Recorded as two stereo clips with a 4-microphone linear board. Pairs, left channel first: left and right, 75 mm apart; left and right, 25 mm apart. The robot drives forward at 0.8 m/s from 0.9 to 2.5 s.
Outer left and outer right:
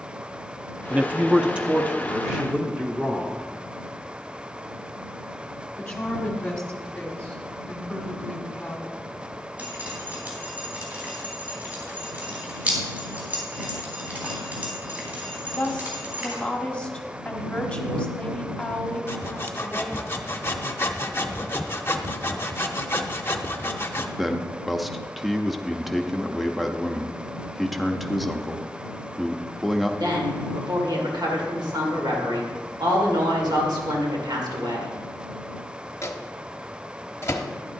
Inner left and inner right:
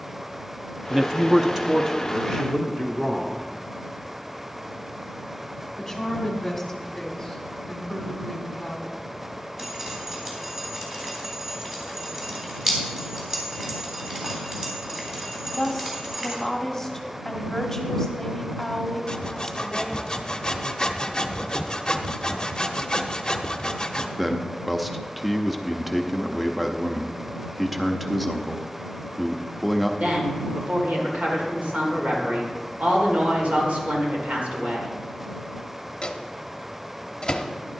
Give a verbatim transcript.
And if you were to torture her, she wouldn't do wrong. The charm invested face and perfectly empowered. Thus, the honest and virtuous Lady Owley passed away. Then, whilst tea was being taken away by the women, he turned to his uncle, who, pulling up... Then, before he had recovered from his somber reverie, all the noise, all the splendor had passed away.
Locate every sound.
0.9 s a man speaking: 20° right (ahead or behind), 0.5 m; by 3.5 s 5° right (ahead or behind), 1.3 m
5.8 s a woman speaking: 10° left (ahead or behind), 1.9 m
9.6 s dripping: 20° right (ahead or behind), 3.5 m
15.5 s a woman speaking: 15° left (ahead or behind), 1.4 m
19.1 s sawing: 30° left (ahead or behind), 0.8 m
24.2 s a man speaking: centre (ahead or behind), 0.7 m
30.0 s a woman speaking: 70° right (ahead or behind), 2.5 m
36.0 s a microwave: 35° left (ahead or behind), 0.8 m